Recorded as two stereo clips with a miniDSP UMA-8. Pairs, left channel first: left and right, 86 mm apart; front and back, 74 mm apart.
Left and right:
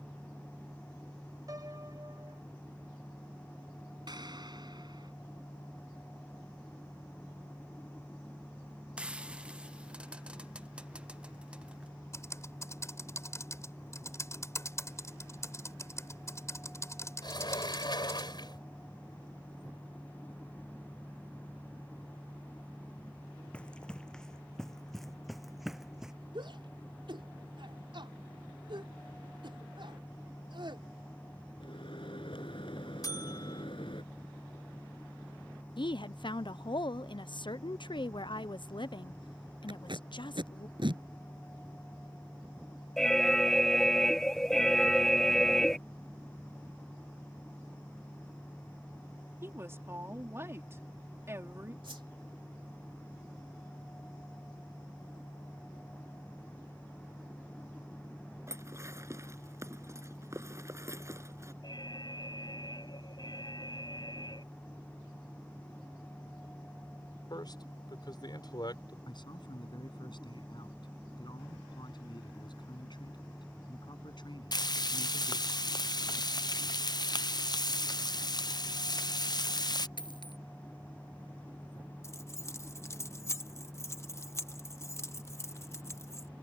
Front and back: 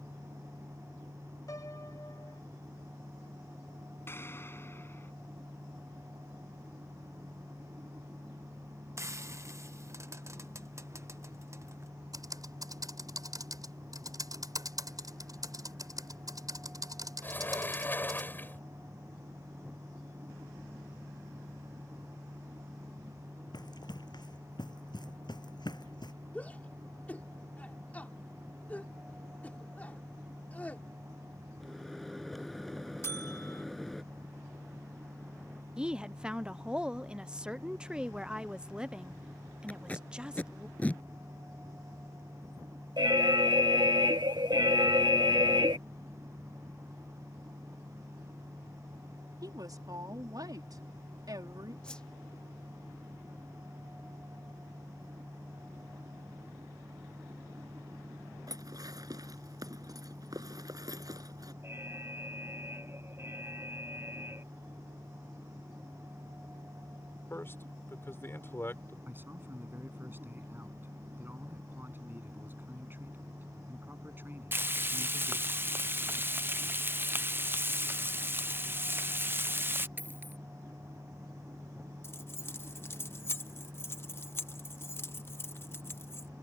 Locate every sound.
1.5 s a piano: 45° right
4.1 s an explosion: 60° right
9.0 s frying: 160° right
12.1 s typing on a keyboard: 145° left
17.2 s a sliding door: 60° left
23.5 s running footsteps: 15° left; by 26.1 s 5° right
26.3 s a shout: 70° right
31.6 s a microwave: 85° left
33.0 s a buzzer: 50° left
35.8 s a woman speaking: 100° left
39.7 s tape being pulled: 70° right
43.0 s an alarm: 175° left
49.4 s a woman speaking: 150° right
51.8 s a whoosh: 75° right
58.5 s dishes clattering: 145° right
61.6 s an alarm: 125° left
67.3 s a man speaking: 55° left
69.0 s a man speaking: 120° left
74.5 s frying: 120° left
80.0 s a dropped coin: 115° left
82.0 s keys jangling: 45° left